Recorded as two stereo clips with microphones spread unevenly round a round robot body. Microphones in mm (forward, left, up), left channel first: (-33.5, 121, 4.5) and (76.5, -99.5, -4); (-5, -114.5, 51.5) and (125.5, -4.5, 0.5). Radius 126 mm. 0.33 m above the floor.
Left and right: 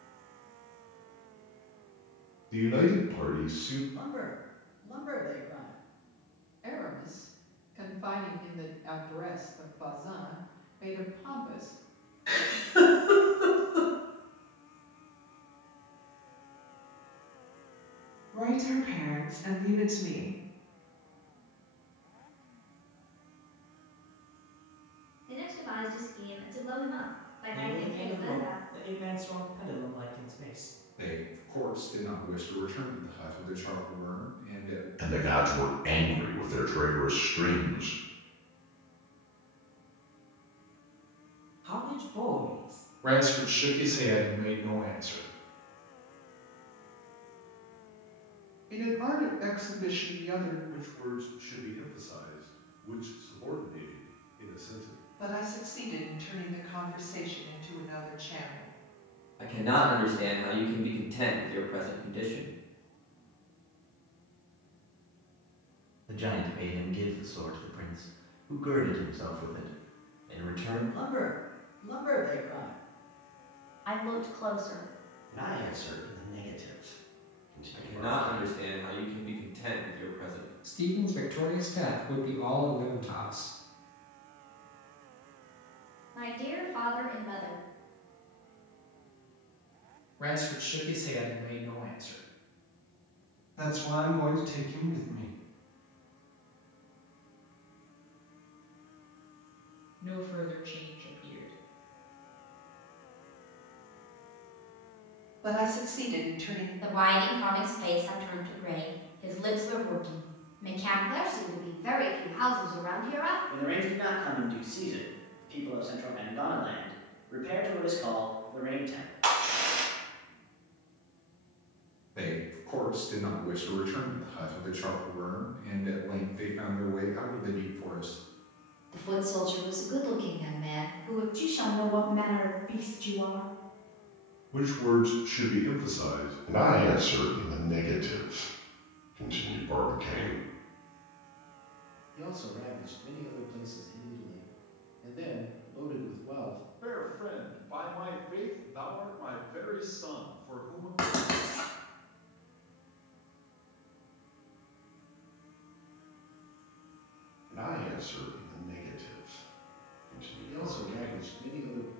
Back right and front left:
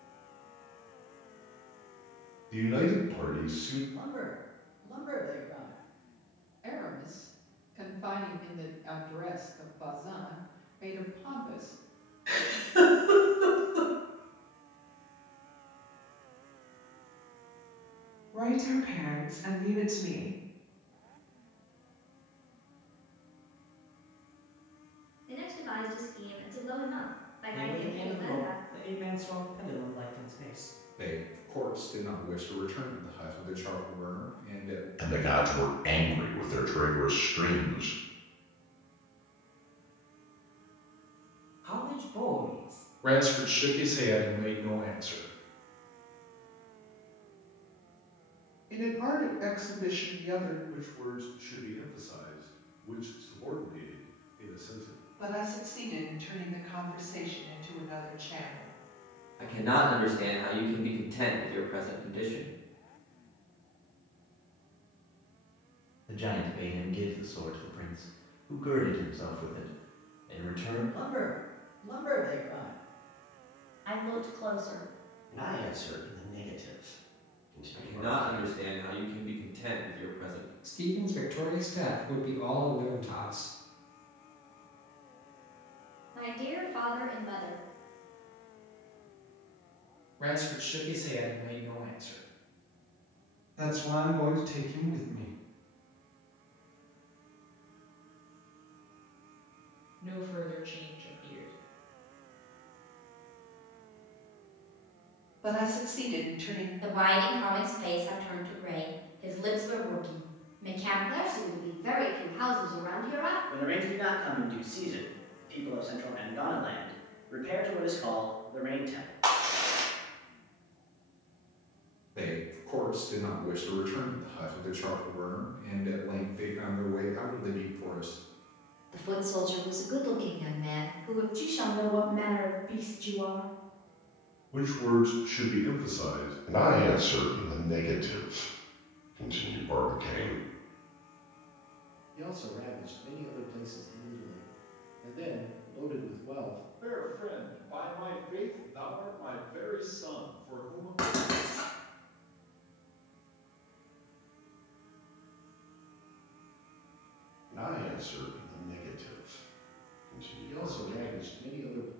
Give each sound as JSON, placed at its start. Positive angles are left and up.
{"t": 2.5, "sound": "a man speaking", "azimuth_deg": 180, "distance_m": 0.9}
{"t": 3.9, "sound": "a man speaking", "azimuth_deg": 55, "distance_m": 1.6}
{"t": 6.6, "sound": "a woman speaking", "azimuth_deg": 15, "distance_m": 1.8}
{"t": 12.3, "sound": "a giggle", "azimuth_deg": 45, "distance_m": 1.6}
{"t": 18.3, "sound": "a woman speaking", "azimuth_deg": 50, "distance_m": 1.3}
{"t": 25.3, "sound": "a woman speaking", "azimuth_deg": -105, "distance_m": 1.3}
{"t": 27.5, "sound": "a man speaking", "azimuth_deg": -110, "distance_m": 1.3}
{"t": 31.0, "sound": "a man speaking", "azimuth_deg": 65, "distance_m": 1.7}
{"t": 35.0, "sound": "a man speaking", "azimuth_deg": -85, "distance_m": 1.0}
{"t": 41.6, "sound": "a woman speaking", "azimuth_deg": -45, "distance_m": 0.9}
{"t": 43.0, "sound": "a man speaking", "azimuth_deg": -5, "distance_m": 1.0}
{"t": 48.7, "sound": "a woman speaking", "azimuth_deg": 15, "distance_m": 1.4}
{"t": 50.7, "sound": "a man speaking", "azimuth_deg": 60, "distance_m": 1.4}
{"t": 55.2, "sound": "a woman speaking", "azimuth_deg": 60, "distance_m": 1.3}
{"t": 59.4, "sound": "a man speaking", "azimuth_deg": 135, "distance_m": 1.4}
{"t": 66.1, "sound": "a man speaking", "azimuth_deg": -75, "distance_m": 1.1}
{"t": 70.9, "sound": "a man speaking", "azimuth_deg": 120, "distance_m": 1.7}
{"t": 73.8, "sound": "a woman speaking", "azimuth_deg": 55, "distance_m": 1.5}
{"t": 75.3, "sound": "a man speaking", "azimuth_deg": 140, "distance_m": 1.4}
{"t": 77.7, "sound": "a man speaking", "azimuth_deg": 55, "distance_m": 2.0}
{"t": 80.6, "sound": "a man speaking", "azimuth_deg": 175, "distance_m": 1.0}
{"t": 86.2, "sound": "a woman speaking", "azimuth_deg": 0, "distance_m": 0.9}
{"t": 90.2, "sound": "a man speaking", "azimuth_deg": 175, "distance_m": 1.0}
{"t": 93.6, "sound": "a man speaking", "azimuth_deg": 60, "distance_m": 2.0}
{"t": 100.0, "sound": "a woman speaking", "azimuth_deg": 180, "distance_m": 1.2}
{"t": 105.4, "sound": "a woman speaking", "azimuth_deg": -10, "distance_m": 1.0}
{"t": 106.8, "sound": "a woman speaking", "azimuth_deg": 40, "distance_m": 1.7}
{"t": 111.1, "sound": "a woman speaking", "azimuth_deg": 90, "distance_m": 1.2}
{"t": 113.5, "sound": "a man speaking", "azimuth_deg": 15, "distance_m": 1.5}
{"t": 119.2, "sound": "a crack", "azimuth_deg": -20, "distance_m": 0.8}
{"t": 122.2, "sound": "a man speaking", "azimuth_deg": 35, "distance_m": 1.2}
{"t": 128.9, "sound": "a woman speaking", "azimuth_deg": 20, "distance_m": 1.2}
{"t": 131.3, "sound": "a woman speaking", "azimuth_deg": 130, "distance_m": 1.7}
{"t": 134.5, "sound": "a man speaking", "azimuth_deg": 120, "distance_m": 1.5}
{"t": 136.5, "sound": "a man speaking", "azimuth_deg": -75, "distance_m": 0.9}
{"t": 142.2, "sound": "a man speaking", "azimuth_deg": 20, "distance_m": 1.3}
{"t": 146.8, "sound": "a man speaking", "azimuth_deg": 15, "distance_m": 1.7}
{"t": 151.0, "sound": "writing", "azimuth_deg": 175, "distance_m": 0.6}
{"t": 157.5, "sound": "a man speaking", "azimuth_deg": 15, "distance_m": 1.7}
{"t": 160.5, "sound": "a man speaking", "azimuth_deg": 5, "distance_m": 1.6}